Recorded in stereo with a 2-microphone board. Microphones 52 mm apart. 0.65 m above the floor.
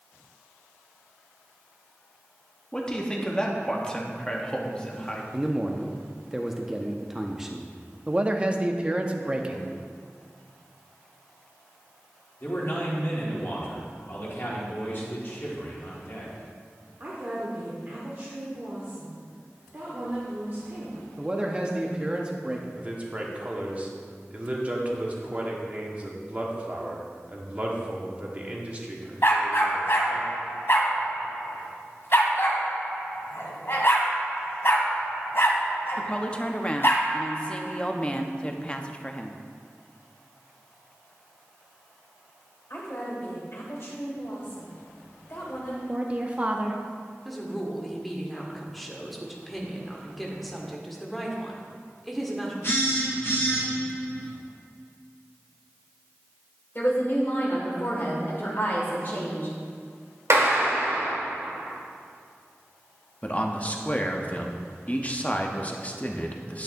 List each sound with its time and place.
2.7 s a man speaking: 20° left (ahead or behind), 1.0 m
5.3 s a man speaking: 5° right (ahead or behind), 0.5 m
8.1 s a man speaking: 25° right (ahead or behind), 0.6 m
12.4 s a man speaking: 50° left (ahead or behind), 1.9 m
17.0 s a woman speaking: 45° right (ahead or behind), 1.4 m
21.2 s a man speaking: 20° right (ahead or behind), 0.6 m
22.8 s a man speaking: 30° right (ahead or behind), 1.2 m
29.2 s a dog barking: 55° left (ahead or behind), 1.3 m
36.0 s a woman speaking: 25° left (ahead or behind), 0.5 m
42.7 s a woman speaking: 60° left (ahead or behind), 2.5 m
45.9 s a woman speaking: 25° right (ahead or behind), 0.6 m
47.2 s a woman speaking: 5° left (ahead or behind), 1.3 m
52.6 s a phone buzzing: 55° left (ahead or behind), 3 m
56.8 s a woman speaking: 50° left (ahead or behind), 1.8 m
60.3 s a clap: 70° right (ahead or behind), 1.7 m
63.2 s a man speaking: 30° left (ahead or behind), 0.7 m